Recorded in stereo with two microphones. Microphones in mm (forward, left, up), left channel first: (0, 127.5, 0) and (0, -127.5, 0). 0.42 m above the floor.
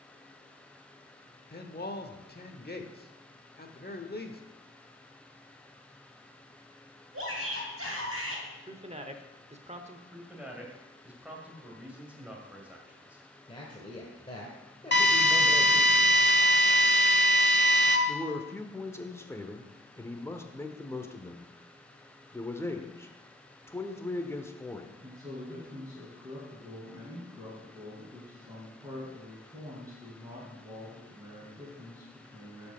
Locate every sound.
1.5 s a man speaking: 40° left (ahead or behind), 1.0 m
7.1 s a shout: 60° right (ahead or behind), 3 m
8.7 s a man speaking: 25° right (ahead or behind), 0.9 m
10.1 s a man speaking: 5° right (ahead or behind), 2 m
13.5 s a man speaking: 20° left (ahead or behind), 1.4 m
14.9 s a drill: 45° left (ahead or behind), 1.2 m
18.1 s a man speaking: 10° left (ahead or behind), 0.9 m
25.0 s a man speaking: 15° right (ahead or behind), 5.5 m